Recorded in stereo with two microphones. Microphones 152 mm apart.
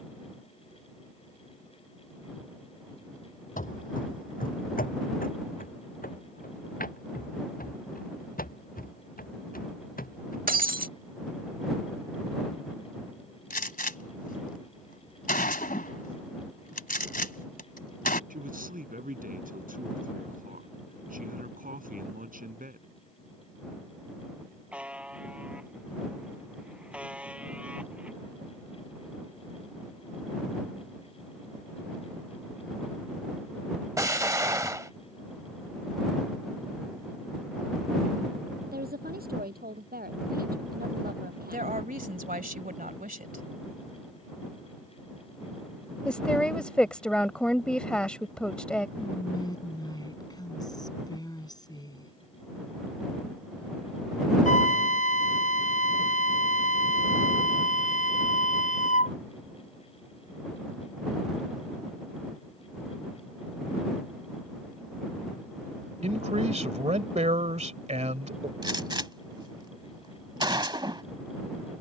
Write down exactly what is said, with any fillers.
She would sleep every day till two or three o'clock. She had her coffee and lunch in bed. There is a funny story told of Barrett, the village, another lover of There are reasons why she would not wish it. His theory was fixed around corned beef hash with poached egg. Midnight conspiracy. Increase of rent bearers and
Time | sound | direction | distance
3.6 | running footsteps | 65° left (ahead or behind) | ?
10.5 | breaking glass | 70° right (ahead or behind) | ?
13.5 | a gunshot | 70° left (ahead or behind) | ?
18.3 | a man speaking | 70° right (ahead or behind) | ?
24.7 | a buzzer | 5° right (ahead or behind) | ?
34.0 | an explosion | 20° right (ahead or behind) | ?
38.7 | a woman speaking | 85° right | ?
41.5 | a woman speaking | 65° right (ahead or behind) | ?
46.0 | a woman speaking | 5° left (ahead or behind) | ?
49.0 | whispering | 25° left (ahead or behind) | ?
54.5 | a flute | 60° left (ahead or behind) | ?
66.0 | a man speaking | 50° right (ahead or behind) | ?
68.6 | a gunshot | 30° right (ahead or behind) | ?